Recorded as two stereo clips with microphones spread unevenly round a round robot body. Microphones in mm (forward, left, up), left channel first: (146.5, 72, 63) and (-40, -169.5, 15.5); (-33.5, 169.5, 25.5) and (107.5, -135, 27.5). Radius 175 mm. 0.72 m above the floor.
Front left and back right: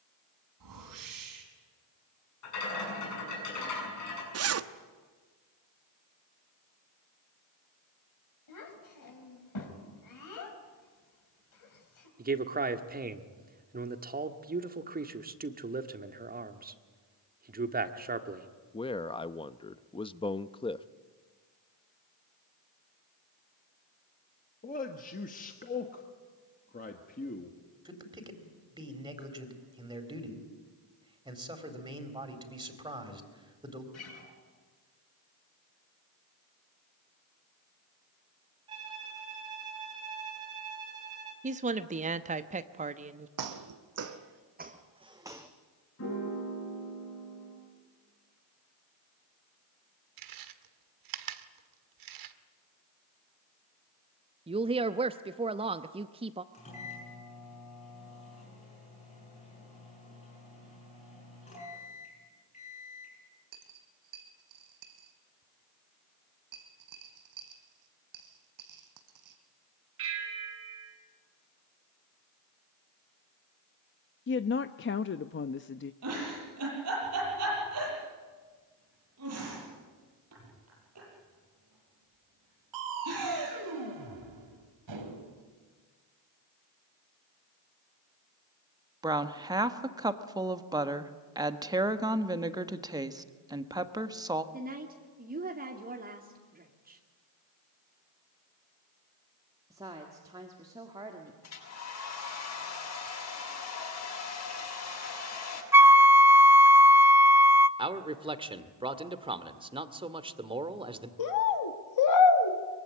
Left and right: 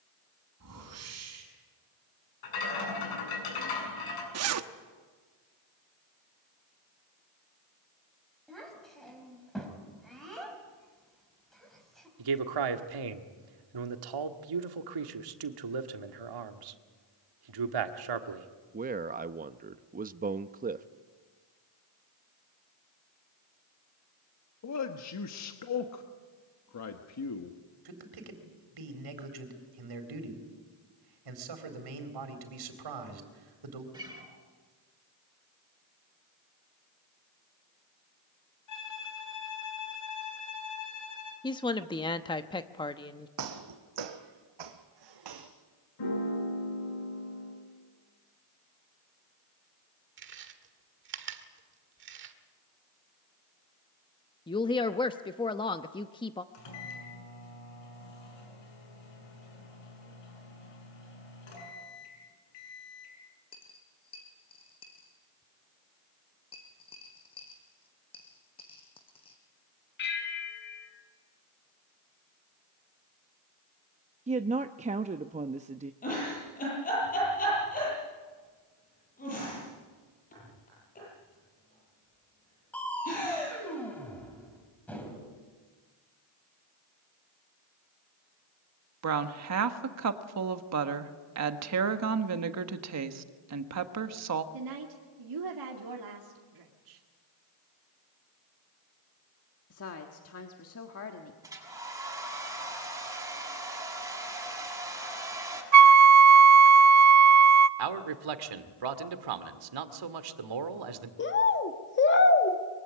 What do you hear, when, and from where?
0.6 s a whoosh: 115° right, 6.5 m
2.4 s a rattle: 95° left, 8 m
4.3 s a zipper: 105° right, 1.1 m
8.5 s a child speaking: 25° left, 4 m
12.2 s a man speaking: 70° right, 1.7 m
18.7 s a man speaking: 25° right, 0.7 m
24.6 s a man speaking: 120° left, 1.3 m
27.9 s a man speaking: 55° right, 4 m
33.9 s a guitar: 10° left, 7 m
38.7 s a violin: 155° left, 4 m
41.4 s a woman speaking: 175° right, 0.9 m
43.4 s footsteps: 110° right, 2.5 m; by 45.5 s 40° right, 3 m
46.0 s a piano: 105° left, 9.5 m
50.2 s chewing: 125° right, 1.5 m
54.5 s a woman speaking: 175° right, 0.6 m
56.5 s a microwave: 125° left, 6.5 m
63.5 s a dropped coin: 170° right, 2.5 m
70.0 s a bell: 175° left, 3 m
74.3 s a woman speaking: straight ahead, 0.7 m
76.0 s a giggle: 175° right, 10 m
82.7 s crushing: 160° right, 3.5 m
89.0 s a woman speaking: 65° right, 1.4 m
94.5 s a woman speaking: 75° right, 2 m
99.7 s a woman speaking: 160° left, 1.5 m
101.4 s a hair dryer: 15° left, 7.5 m
105.7 s a flute: 55° right, 0.7 m
107.8 s a man speaking: 55° right, 1.8 m
111.2 s a bird: 65° left, 1.7 m